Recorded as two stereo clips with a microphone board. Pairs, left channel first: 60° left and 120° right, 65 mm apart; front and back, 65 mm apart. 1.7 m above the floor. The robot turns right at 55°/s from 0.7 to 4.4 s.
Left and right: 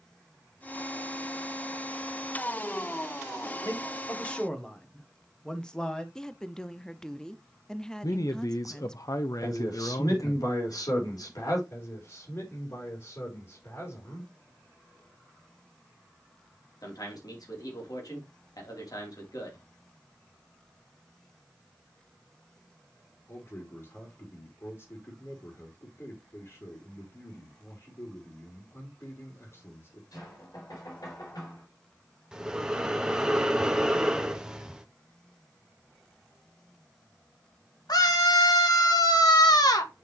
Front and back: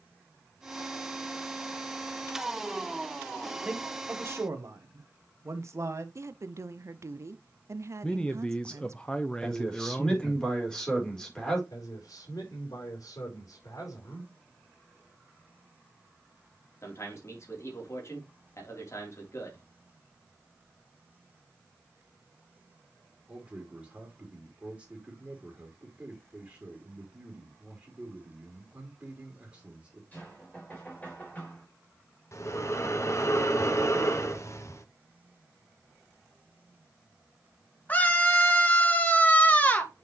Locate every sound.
3.6 s a man speaking: 95° left, 1.4 m; by 6.0 s 140° left, 1.4 m
6.2 s a woman speaking: 140° left, 0.5 m
8.0 s a man speaking: 70° left, 0.7 m
9.4 s a man speaking: 80° left, 5 m
11.7 s a man speaking: 20° left, 4.5 m
16.8 s a man speaking: 40° left, 4 m
23.3 s a man speaking: 105° left, 4 m
30.1 s knocking: 65° left, 4.5 m
32.3 s breathing: 40° right, 1.0 m
37.9 s a scream: 65° left, 2 m